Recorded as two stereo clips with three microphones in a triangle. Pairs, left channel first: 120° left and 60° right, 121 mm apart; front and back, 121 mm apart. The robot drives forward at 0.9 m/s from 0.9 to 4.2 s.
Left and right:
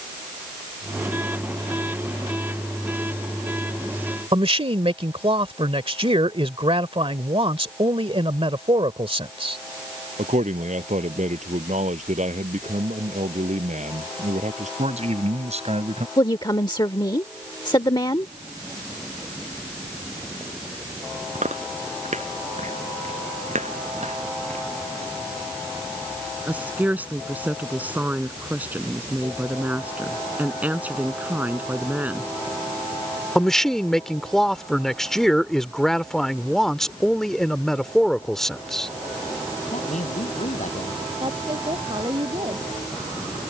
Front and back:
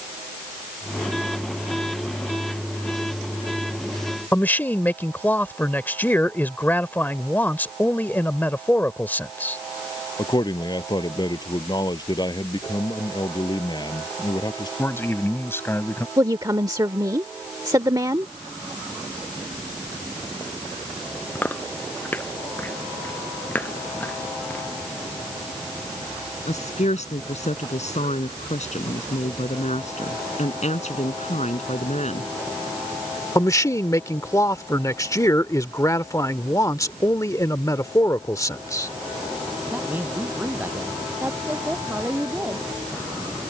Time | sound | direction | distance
4.3 | a man speaking | 70° right | ?
10.2 | a man speaking | 55° right | ?
14.8 | a man speaking | 70° right | ?
16.2 | a woman speaking | 145° left | ?
21.4 | chewing | 75° right | ?
26.5 | a woman speaking | 15° left | ?
33.4 | a man speaking | 35° left | ?
39.7 | a man speaking | 105° left | ?
41.2 | a woman speaking | 105° right | ?